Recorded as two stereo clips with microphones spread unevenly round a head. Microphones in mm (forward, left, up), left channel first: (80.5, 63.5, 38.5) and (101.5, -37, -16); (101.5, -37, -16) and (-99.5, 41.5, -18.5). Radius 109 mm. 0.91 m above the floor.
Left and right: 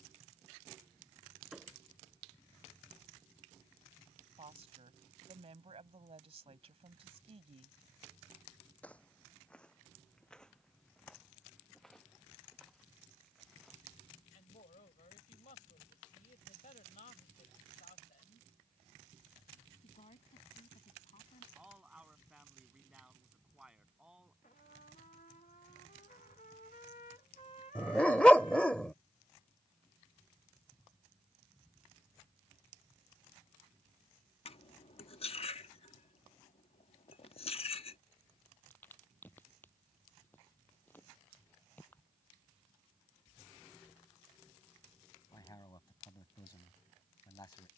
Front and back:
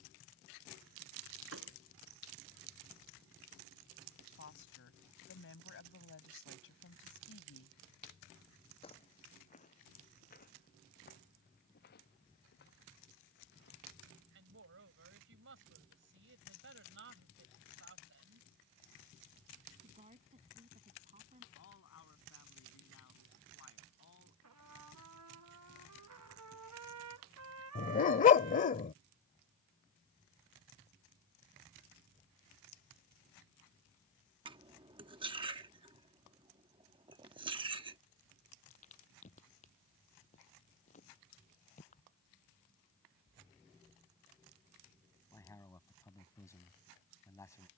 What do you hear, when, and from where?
1.5 s a thud: 175° right
4.4 s a woman speaking: 55° right
8.8 s footsteps: 40° left; by 13.8 s 20° left
14.3 s a woman speaking: 125° left
19.8 s a woman speaking: 100° left
21.6 s a man speaking: 5° left
24.4 s a trumpet: 160° left
27.8 s a dog barking: 30° left
34.5 s cutlery clinking: 90° left
38.7 s a crack: 35° left
45.3 s a man speaking: 55° left